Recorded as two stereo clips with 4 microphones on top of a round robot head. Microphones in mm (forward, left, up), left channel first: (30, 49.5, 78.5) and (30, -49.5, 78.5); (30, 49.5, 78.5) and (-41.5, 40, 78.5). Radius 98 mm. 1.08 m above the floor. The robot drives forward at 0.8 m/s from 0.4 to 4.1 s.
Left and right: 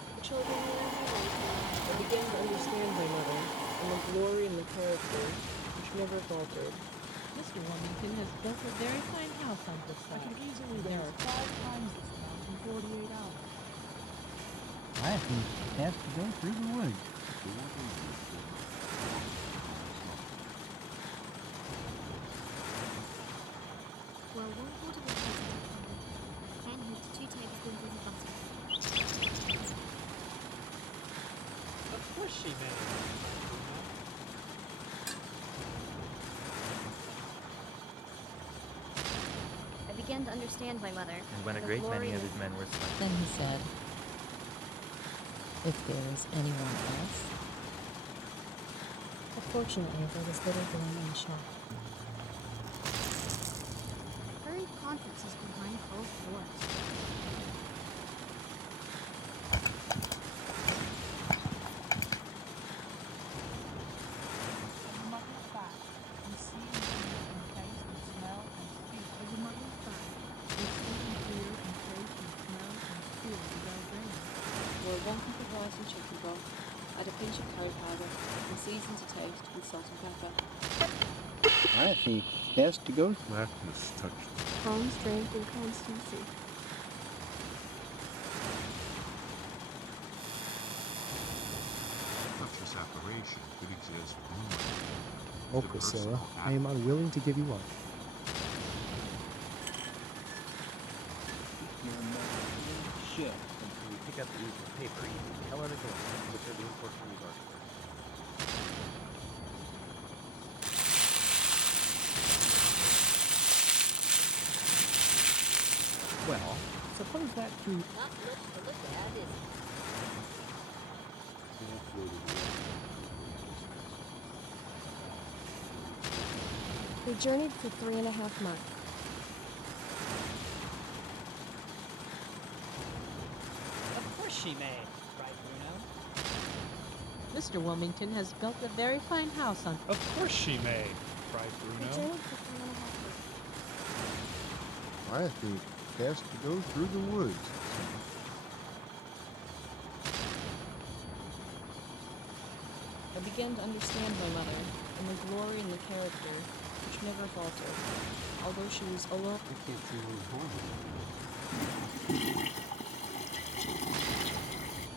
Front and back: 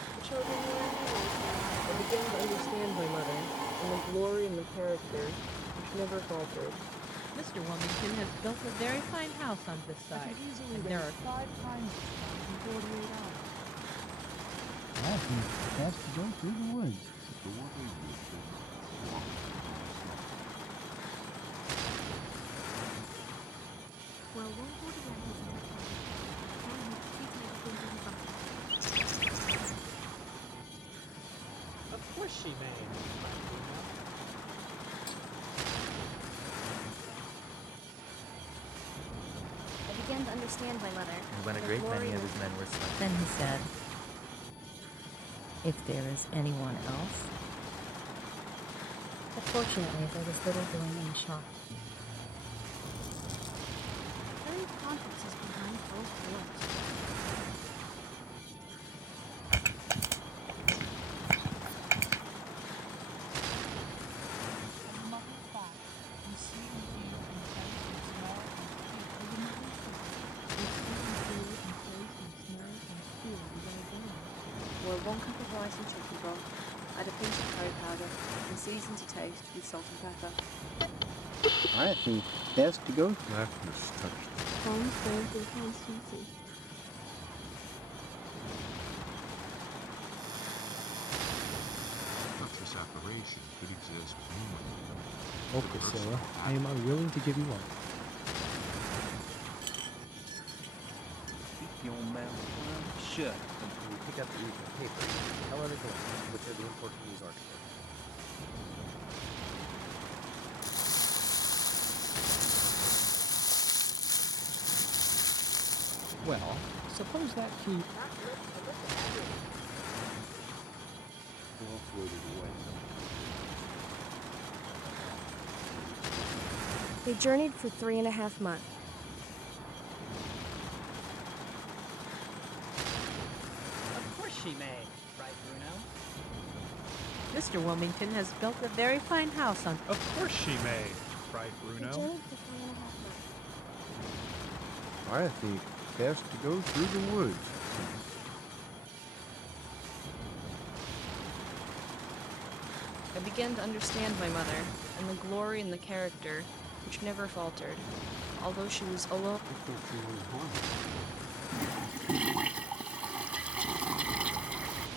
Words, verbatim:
The children were awakened and began to understand their mother, and the glory and the character which never faltered. Mister Wilmington has built a very fine house on this side, and there are five times the size in forty-eight hours. I can have to go through the woods. Well, one quarter of the house came with two tablespoons of butter. Of course she managed. I began to understand my mother. And when a great many of his men were slain. Then he said, if there is anyone else. But fortunately, there was little doing in the shop. Very conferences behind closed doors. One cup of rice and chicken broth, add a pinch of curry powder, and season to taste with salt and pepper. I actually has to go. Blackness touched. Calm strength and constancy. Such a separation could exist only. Okay, Sarah, I am unwilling to give you up. Keep your mouth shut. Pick up the usual paper, however good, which are the Portuguese artwork. Well, suppose that to... They journeyed for three and a half months. She made, right, Bruno? Mister Wilmington has built a very fine house on... Of course she made, right, Bruno? I think best to go through the woods. I began to understand my mother, and the glory and the character, which never faltered, although she was alone. I thought she was home.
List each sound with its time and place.
0.2 s a woman speaking: 85° right; by 2.8 s 110° right
1.9 s a woman speaking: 75° right; by 6.9 s 95° right
7.3 s a woman speaking: 85° left
10.1 s a woman speaking: 130° right
15.0 s a man speaking: 15° right
17.4 s a man speaking: 135° right
24.3 s a woman speaking: 60° right
28.7 s a bird: 65° left
31.9 s a man speaking: 135° right
35.1 s dishes clattering: 5° right
39.9 s a woman speaking: 160° right
41.3 s a man speaking: 155° right
43.0 s a woman speaking: 70° left
49.4 s a woman speaking: 75° left
51.7 s chewing: 30° right
54.4 s a woman speaking: 150° right
59.5 s a pop: 155° left
64.9 s a woman speaking: 160° right
69.2 s a woman speaking: 20° right
74.8 s a woman speaking: 55° left
80.4 s a hiss: 30° right
81.7 s a man speaking: 120° right
83.3 s a man speaking: 140° right
84.6 s a woman speaking: 25° right
90.2 s a drill: 130° right
92.4 s a man speaking: 35° left
95.5 s a man speaking: 50° right
99.6 s a clink: 160° right
101.6 s a man speaking: 100° left
103.8 s a man speaking: 160° left
110.6 s crumpling: 10° right
116.2 s a man speaking: 160° right
117.9 s a woman speaking: 50° right
121.6 s a man speaking: 130° left
127.1 s a woman speaking: 130° left
133.9 s a man speaking: 70° right
137.3 s a woman speaking: 135° left
139.9 s a man speaking: 95° right
141.8 s a woman speaking: 30° left
145.1 s a man speaking: 135° left
153.2 s a woman speaking: 100° left
159.5 s a man speaking: 115° right
161.5 s a toilet flushing: 115° left